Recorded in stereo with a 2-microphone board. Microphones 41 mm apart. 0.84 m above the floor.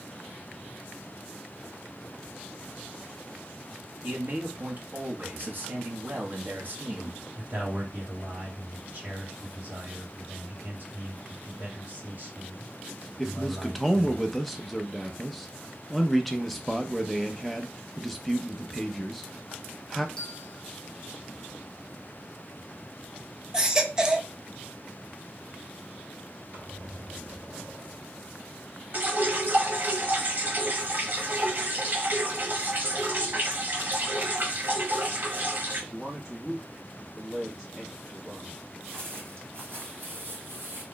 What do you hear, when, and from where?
4.0 s a man speaking: 55° right (ahead or behind), 1.0 m
7.4 s a man speaking: 50° right (ahead or behind), 2.0 m
13.2 s a man speaking: centre (ahead or behind), 0.6 m
20.2 s a bell: 20° left (ahead or behind), 1.1 m
23.5 s a baby crying: 20° right (ahead or behind), 0.6 m
26.5 s a squeak: 85° right, 2.5 m
28.9 s dripping: 50° right (ahead or behind), 0.9 m
35.9 s a man speaking: 5° right (ahead or behind), 1.3 m
38.8 s footsteps: 75° right (ahead or behind), 2.5 m; by 40.8 s 60° right (ahead or behind), 1.5 m